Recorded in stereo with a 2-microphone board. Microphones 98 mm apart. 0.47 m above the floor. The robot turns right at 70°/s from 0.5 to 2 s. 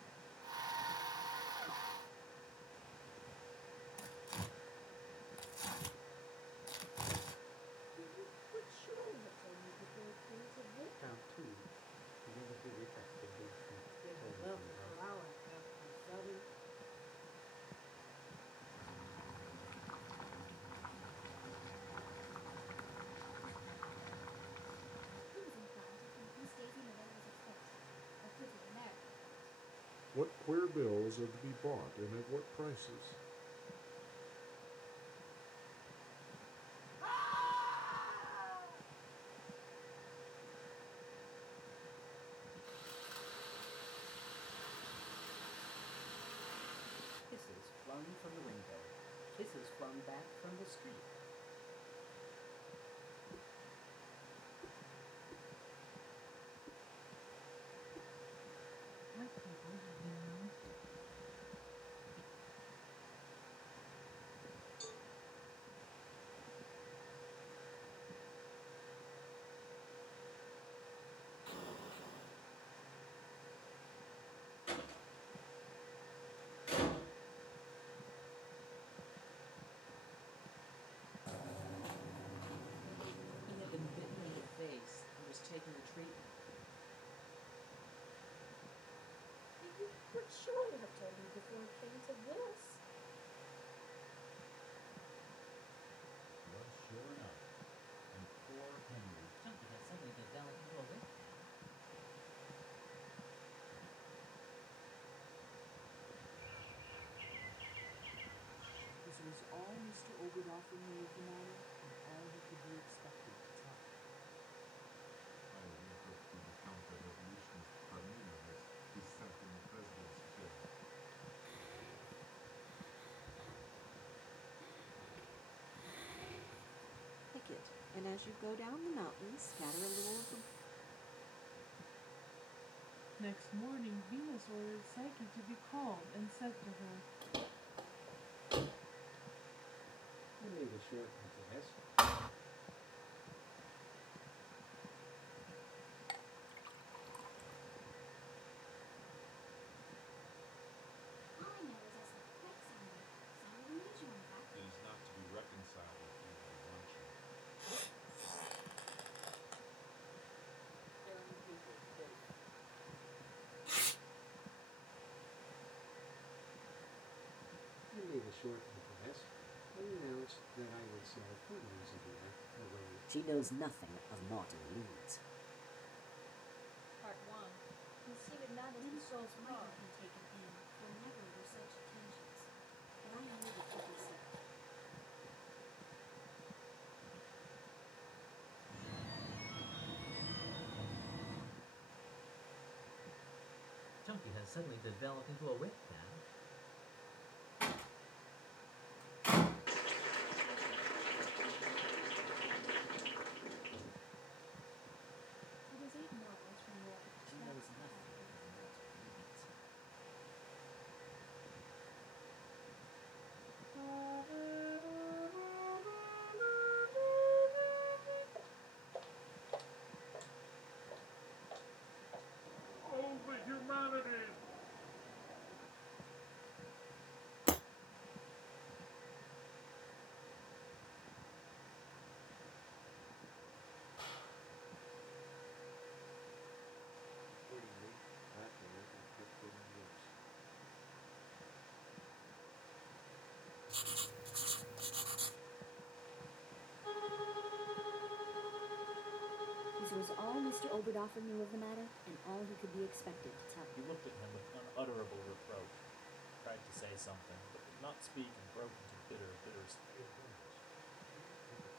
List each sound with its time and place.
4.0 s tearing paper: 45° left (ahead or behind), 1.1 m
8.0 s a woman speaking: 65° left (ahead or behind), 5.5 m
11.0 s a man speaking: 60° left (ahead or behind), 1.6 m
14.0 s a man speaking: 15° left (ahead or behind), 1.7 m
18.8 s boiling: 40° left (ahead or behind), 1.4 m
25.3 s a woman speaking: 40° left (ahead or behind), 3.5 m
30.1 s a man speaking: 25° right (ahead or behind), 0.9 m
37.0 s a scream: 45° left (ahead or behind), 5 m
42.6 s sawing: 10° left (ahead or behind), 1.8 m
47.3 s a man speaking: 55° left (ahead or behind), 2 m
53.3 s a whoosh: 15° left (ahead or behind), 1.4 m
59.1 s a woman speaking: 15° left (ahead or behind), 3 m
60.6 s an explosion: centre (ahead or behind), 0.8 m
64.8 s a cowbell: 70° left (ahead or behind), 7 m
71.5 s an explosion: 70° left (ahead or behind), 4.5 m
74.7 s a door slam: 75° left (ahead or behind), 3.5 m
81.3 s footsteps: 60° left (ahead or behind), 1.8 m; by 84.5 s 65° left (ahead or behind), 4.5 m
83.5 s a woman speaking: 55° left (ahead or behind), 4.5 m
89.6 s a woman speaking: 45° left (ahead or behind), 2 m
96.3 s a man speaking: 50° left (ahead or behind), 4 m
99.4 s a man speaking: 50° left (ahead or behind), 3.5 m
106.4 s a bird: 35° right (ahead or behind), 1.9 m
109.0 s a woman speaking: 20° right (ahead or behind), 1.1 m
115.5 s a man speaking: centre (ahead or behind), 4.5 m
121.5 s whispering: 15° right (ahead or behind), 1.2 m
127.3 s a woman speaking: 25° left (ahead or behind), 1.0 m
129.4 s a hiss: 65° left (ahead or behind), 6 m
133.2 s a woman speaking: 10° left (ahead or behind), 2.5 m
137.2 s a door slam: 50° right (ahead or behind), 1.6 m
140.4 s a man speaking: 60° left (ahead or behind), 5.5 m
142.0 s a thud: 10° right (ahead or behind), 0.8 m
146.1 s a clink: 55° left (ahead or behind), 0.6 m
151.4 s a woman speaking: 70° left (ahead or behind), 4.5 m
154.5 s a man speaking: 70° left (ahead or behind), 3 m
157.6 s a squeak: 75° left (ahead or behind), 1.8 m
161.1 s tearing paper: 70° left (ahead or behind), 5.5 m
167.9 s a man speaking: 55° left (ahead or behind), 4.5 m
173.1 s a man speaking: 30° left (ahead or behind), 0.7 m
177.0 s a woman speaking: 10° left (ahead or behind), 1.8 m
178.8 s a woman speaking: 70° left (ahead or behind), 6 m
183.2 s a splash: 45° right (ahead or behind), 1.3 m
188.7 s a phone ringing: 20° left (ahead or behind), 1.9 m
194.1 s a man speaking: 40° left (ahead or behind), 2 m
197.6 s a door slam: 15° left (ahead or behind), 2.5 m
199.7 s a clap: 70° left (ahead or behind), 5.5 m
205.7 s a woman speaking: 70° left (ahead or behind), 6.5 m
207.2 s a man speaking: 55° left (ahead or behind), 3.5 m
213.8 s a flute: 60° right (ahead or behind), 1.0 m
218.3 s footsteps: 45° right (ahead or behind), 1.3 m; by 222.3 s 70° left (ahead or behind), 4 m
222.4 s a shout: 35° left (ahead or behind), 2.5 m
227.5 s breaking glass: 70° left (ahead or behind), 1.6 m
234.0 s a gunshot: 55° left (ahead or behind), 0.9 m
237.3 s a man speaking: 65° left (ahead or behind), 5.5 m
243.7 s writing: 70° right (ahead or behind), 0.8 m
246.8 s a violin: 55° left (ahead or behind), 1.8 m
249.8 s a woman speaking: 20° left (ahead or behind), 1.2 m
253.8 s a man speaking: 55° left (ahead or behind), 1.7 m
259.9 s a man speaking: 80° left, 5.5 m